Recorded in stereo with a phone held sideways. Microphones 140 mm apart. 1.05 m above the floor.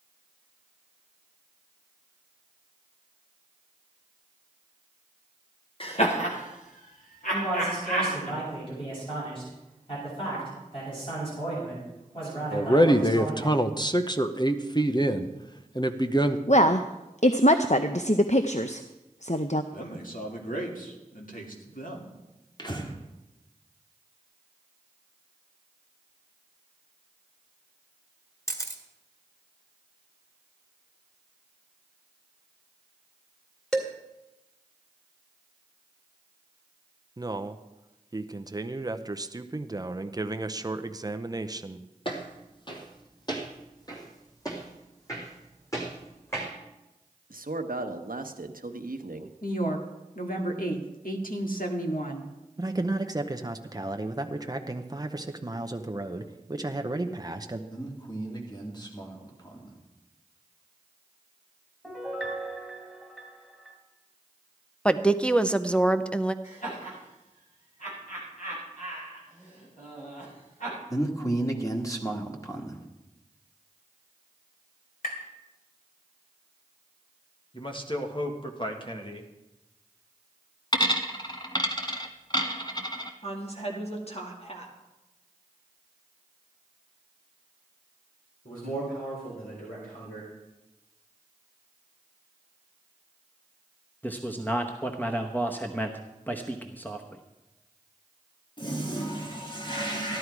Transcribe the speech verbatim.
He was scarcely likely to be astonished at the fact that his son's boyhood was rather... Already they have tunneled six or eight feet in and have begun... Well, it's much better to see the pictures, said Adele. Then they saw the grapes and tasted them. No, he continued after stooping down and giving a short examination. The sore battle lasted till the evening. New York, November eighth, eighteen seventy-one. But I could not accept his hospitality without retracting five or six miles of the road, which I had already passed, and then the Queen again smiled upon them. But Dickie was absorbed in... Li- Then the Queen again smiled upon them. You must still hope, replied Kennedy. On his head was a top hat. It was more powerful than a direct hunger. This was not what Madame Voss had meant by speaking softly.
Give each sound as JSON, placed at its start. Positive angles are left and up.
{"t": 5.8, "sound": "laughter", "side_deg": 40, "distance_m": 1.0}
{"t": 7.3, "sound": "a man speaking", "side_deg": 40, "distance_m": 8.0}
{"t": 12.5, "sound": "a man speaking", "side_deg": 30, "distance_m": 0.8}
{"t": 16.5, "sound": "a woman speaking", "side_deg": 55, "distance_m": 0.5}
{"t": 19.7, "sound": "a man speaking", "side_deg": 70, "distance_m": 2.0}
{"t": 22.6, "sound": "breathing", "side_deg": 30, "distance_m": 1.5}
{"t": 28.5, "sound": "a camera shutter", "side_deg": 20, "distance_m": 1.6}
{"t": 33.7, "sound": "dishes clattering", "side_deg": 5, "distance_m": 2.0}
{"t": 37.2, "sound": "a man speaking", "side_deg": -25, "distance_m": 0.6}
{"t": 42.0, "sound": "footsteps", "side_deg": 40, "distance_m": 1.9}
{"t": 47.3, "sound": "a man speaking", "side_deg": -85, "distance_m": 1.1}
{"t": 49.4, "sound": "a woman speaking", "side_deg": 80, "distance_m": 1.8}
{"t": 52.6, "sound": "a man speaking", "side_deg": -25, "distance_m": 0.8}
{"t": 57.7, "sound": "a man speaking", "side_deg": 30, "distance_m": 3.0}
{"t": 61.8, "sound": "a piano", "side_deg": 5, "distance_m": 2.5}
{"t": 64.8, "sound": "a woman speaking", "side_deg": 5, "distance_m": 0.6}
{"t": 66.4, "sound": "laughter", "side_deg": 65, "distance_m": 8.0}
{"t": 70.9, "sound": "a man speaking", "side_deg": 25, "distance_m": 1.5}
{"t": 75.0, "sound": "tapping", "side_deg": 75, "distance_m": 2.5}
{"t": 77.5, "sound": "a man speaking", "side_deg": 35, "distance_m": 1.5}
{"t": 80.7, "sound": "a dropped coin", "side_deg": 30, "distance_m": 1.1}
{"t": 83.2, "sound": "a woman speaking", "side_deg": 45, "distance_m": 2.0}
{"t": 88.5, "sound": "a man speaking", "side_deg": 80, "distance_m": 3.5}
{"t": 94.0, "sound": "a man speaking", "side_deg": 10, "distance_m": 0.9}
{"t": 98.6, "sound": "a toilet flushing", "side_deg": 35, "distance_m": 1.9}